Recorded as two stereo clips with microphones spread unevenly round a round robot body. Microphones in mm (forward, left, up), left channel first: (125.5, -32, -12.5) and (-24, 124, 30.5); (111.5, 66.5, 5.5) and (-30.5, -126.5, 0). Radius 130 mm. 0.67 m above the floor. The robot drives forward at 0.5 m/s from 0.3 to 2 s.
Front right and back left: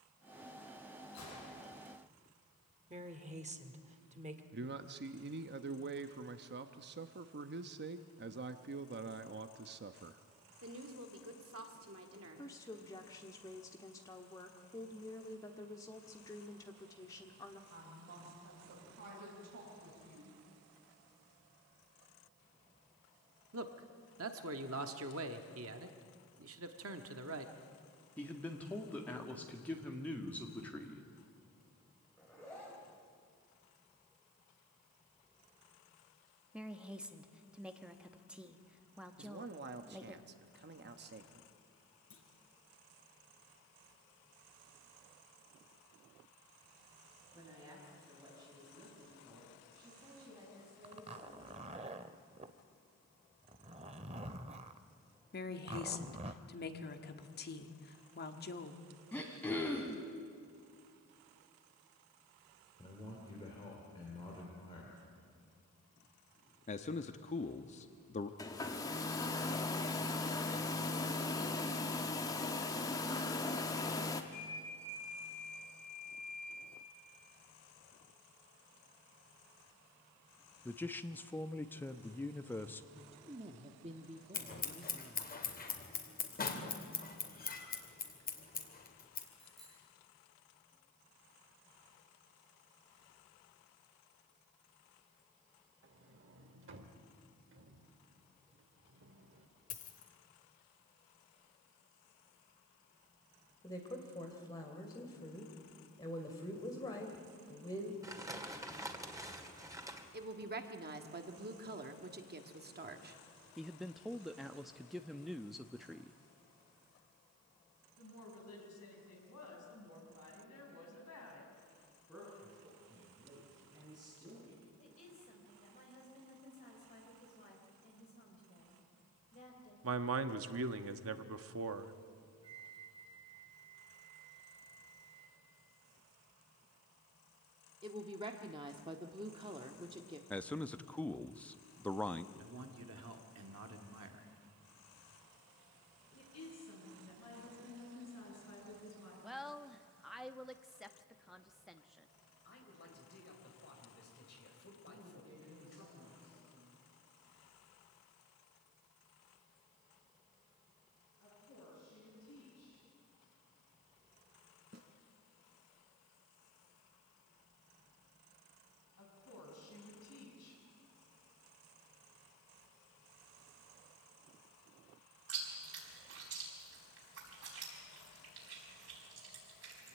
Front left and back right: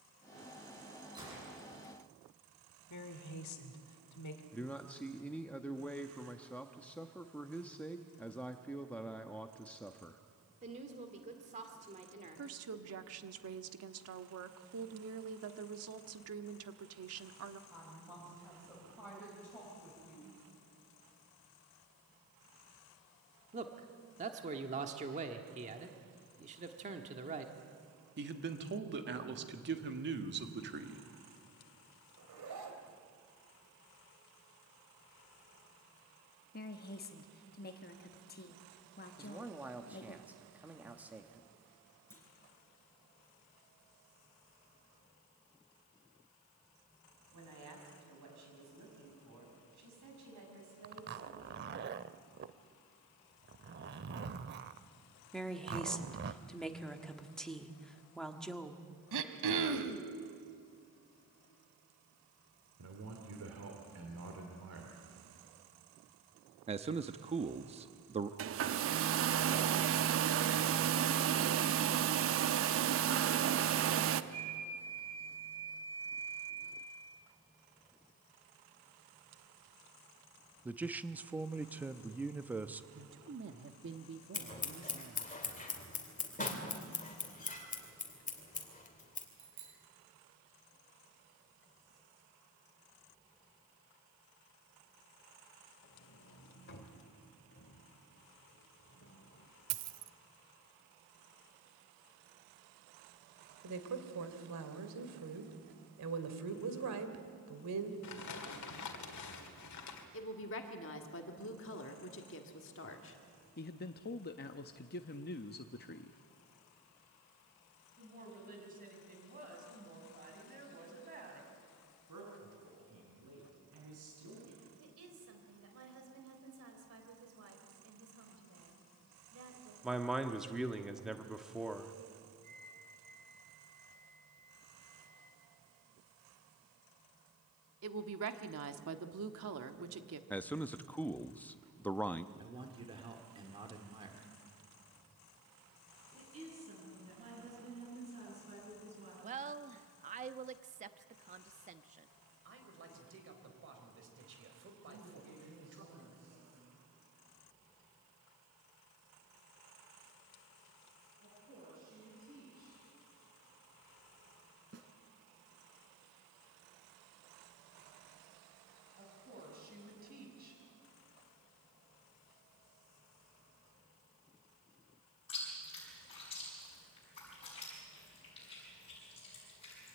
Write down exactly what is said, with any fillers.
Mary hastened to make... Do not see any other way for myself to suffer for his sake, as I feel that I ought to suffer. The news will be good sauce to my dinner. First two objections raised against our work hold merely that the results of dream interpretation are not... I must have some private talk with you. Look, that's where you lost your way, he added. You should have turned to the right. He had been told that Atlas could give him news of the tree. Mary hastened to make her a cup of tea, while Joan... one wild chance of coming out safely. When I asked her what she was looking for, she said she had this... Mary hastened to make her a cup of tea, while Joe... I want you to help and not admire. As soon as it cools, the... Logicians formerly termed the universe... Two men have been before. They put forth flowers and fruit, and when the fruit was ripe, the wind... It will be recognized by the blue color which it gives with starch. He had been told that Atlas could give him news of the tree. The more religious anything was, the more fighting there was about it. And still... It is something that my husband has been satisfied with his wife and his home today. My mind was reeling as never before. It will be recognized by the blue color which it gives. As soon as it cools, the right... I want you to help and not admire. It is something that my husband has been satisfied with his wife. Well, I will accept the condescension. I would like to dig up the bottom of this ditch here, foot by foot. Of course, you can teach. Of course, she would teach.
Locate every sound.
1.1 s a gunshot: 55° right, 8 m
2.9 s a woman speaking: 70° left, 1.9 m
4.5 s a man speaking: 135° left, 0.7 m
10.6 s a woman speaking: 170° left, 2 m
12.4 s a woman speaking: 120° right, 1.2 m
17.7 s a woman speaking: 135° left, 4.5 m
23.5 s a man speaking: 170° left, 1.1 m
28.2 s a man speaking: 115° right, 1.5 m
32.2 s a zipper: 130° right, 2.5 m
36.5 s a woman speaking: 35° left, 1.2 m
39.2 s a man speaking: 155° left, 1.0 m
42.1 s a clunk: 25° right, 4 m
47.3 s a woman speaking: 145° right, 6 m
50.8 s a zipper: 175° right, 0.6 m
55.3 s a woman speaking: 35° right, 1.6 m
59.1 s throat clearing: 135° right, 1.4 m
62.8 s a man speaking: 115° right, 2.5 m
66.7 s a man speaking: 75° right, 0.7 m
68.4 s a hair dryer: 115° right, 0.8 m
74.3 s a flute: 105° right, 7.5 m
80.7 s a man speaking: 60° right, 0.6 m
83.0 s a man speaking: 155° right, 0.9 m
84.3 s scissors: 5° right, 2.5 m
89.4 s a bicycle bell: 135° right, 4.5 m
95.8 s a sliding door: 105° left, 2.0 m
99.7 s a dropped coin: 110° right, 0.9 m
103.6 s a woman speaking: 120° right, 2.5 m
108.0 s crumpling: 55° left, 2 m
110.1 s a woman speaking: 90° left, 1.9 m
113.6 s a man speaking: 30° left, 0.6 m
118.0 s a woman speaking: 70° right, 5.5 m
122.1 s a man speaking: 140° right, 6.5 m
124.8 s a woman speaking: 110° right, 3.5 m
129.8 s a man speaking: 145° left, 1.0 m
132.4 s a flute: 130° left, 3.5 m
137.8 s a woman speaking: 150° right, 1.1 m
140.3 s a man speaking: 20° right, 0.5 m
142.3 s a man speaking: 165° left, 1.7 m
146.1 s a woman speaking: 65° right, 9 m
149.2 s a woman speaking: 120° right, 0.7 m
152.4 s a man speaking: 95° right, 4 m
154.8 s a man speaking: 155° right, 4.5 m
161.2 s a woman speaking: 75° right, 9.5 m
164.7 s a snare drum: 175° right, 1.6 m
169.0 s a woman speaking: 75° right, 5.5 m
175.3 s chewing: 125° left, 5.5 m